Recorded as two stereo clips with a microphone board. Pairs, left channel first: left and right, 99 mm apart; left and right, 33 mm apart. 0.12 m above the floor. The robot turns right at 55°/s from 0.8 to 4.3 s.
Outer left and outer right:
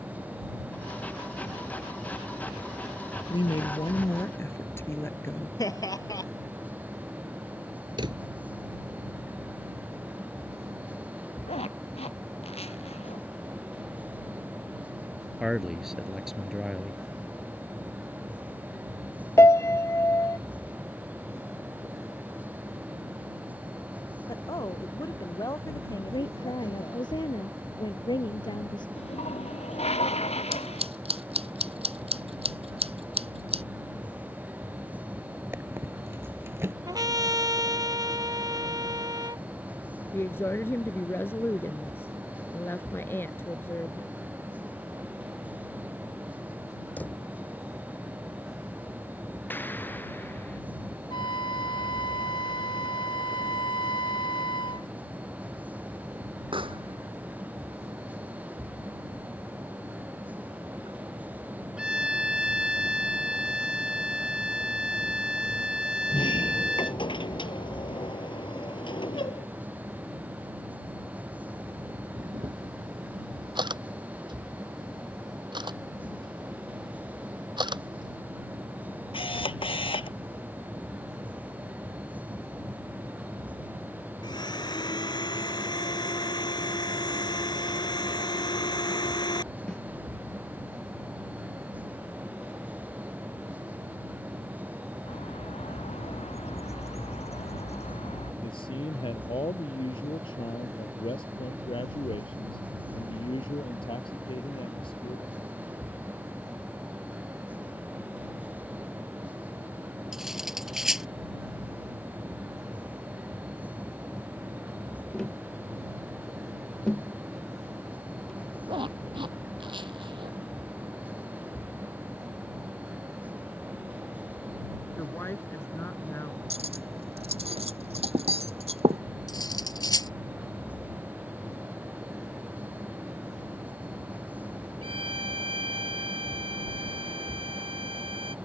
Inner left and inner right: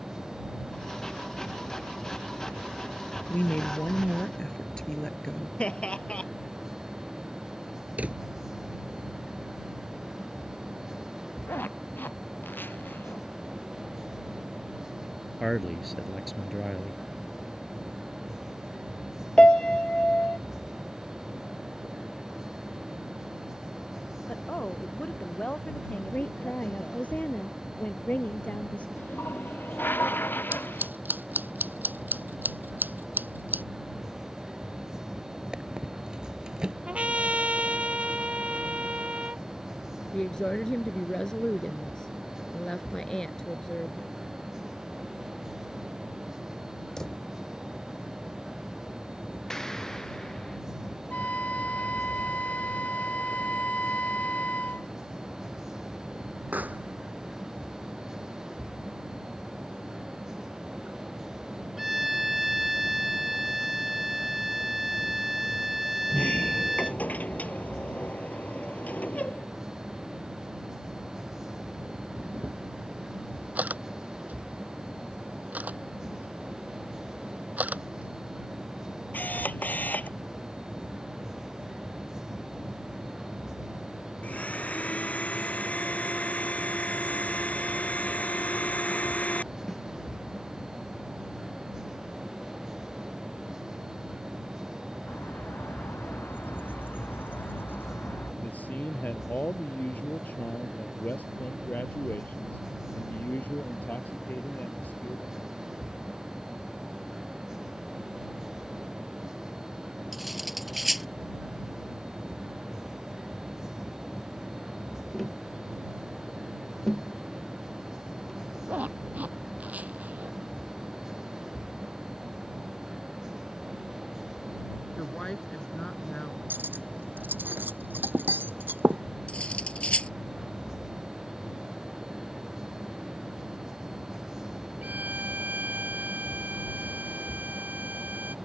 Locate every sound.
3.3 s a woman speaking: 95° left; by 5.5 s 150° left
5.6 s laughter: 35° left (ahead or behind)
8.0 s a drawer: 45° right (ahead or behind)
11.5 s a zipper: 75° left (ahead or behind)
15.4 s a man speaking: 5° right (ahead or behind)
19.4 s a piano: 30° left (ahead or behind)
24.3 s a woman speaking: 35° left (ahead or behind)
26.0 s a woman speaking: 45° left (ahead or behind)
29.0 s a toilet flushing: 80° left
30.5 s scissors: 70° right (ahead or behind)
35.5 s a squeak: 25° right (ahead or behind)
36.9 s a trumpet: 40° right (ahead or behind)
40.1 s a woman speaking: 20° left (ahead or behind)
47.0 s a drawer: 15° left (ahead or behind)
49.5 s an explosion: 15° left (ahead or behind)
51.1 s a flute: 50° left (ahead or behind)
56.5 s a pop: 55° right (ahead or behind)
61.8 s a violin: 10° right (ahead or behind)
66.1 s a sliding door: 50° left (ahead or behind)
72.2 s a camera shutter: 50° right (ahead or behind)
79.1 s a camera shutter: 60° left (ahead or behind)
84.2 s a blender: 45° left (ahead or behind)
89.7 s a snare drum: 5° left (ahead or behind)
95.1 s a bird: 85° left
98.4 s a man speaking: 55° left (ahead or behind)
110.1 s cutlery clinking: 5° right (ahead or behind)
115.1 s tapping: 5° left (ahead or behind)
118.7 s a zipper: 50° right (ahead or behind)
125.0 s a woman speaking: 25° left (ahead or behind)
126.5 s cutlery clinking: 75° right (ahead or behind)
129.3 s cutlery clinking: 40° left (ahead or behind)
134.8 s a violin: 60° right (ahead or behind)